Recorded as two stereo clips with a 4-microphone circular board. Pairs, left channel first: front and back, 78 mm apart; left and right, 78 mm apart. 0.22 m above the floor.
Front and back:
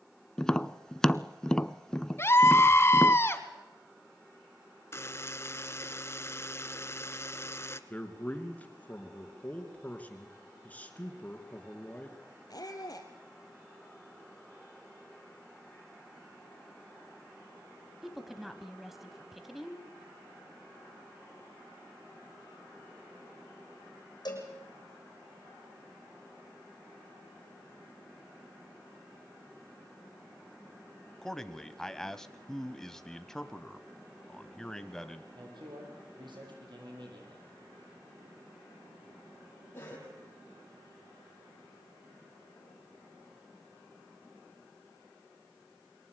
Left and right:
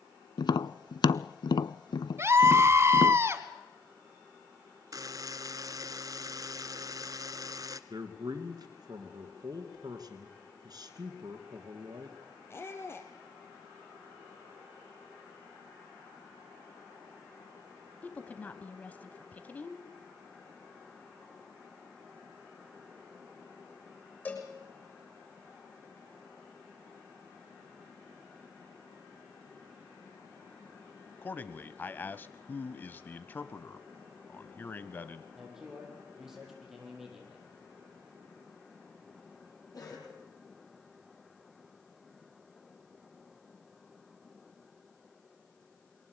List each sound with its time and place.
0.4 s tapping: 80° left, 0.6 m
2.2 s a scream: 45° right, 2.0 m
4.9 s a buzzer: 55° right, 0.9 m
7.9 s a man speaking: 70° right, 3 m
12.5 s a squeak: 35° left, 3 m
18.0 s a woman speaking: 100° left, 1.3 m
24.2 s a cowbell: 25° left, 7 m
31.2 s a man speaking: 75° left, 1.1 m
35.3 s a man speaking: 175° right, 8 m
39.7 s a cough: 55° left, 9.5 m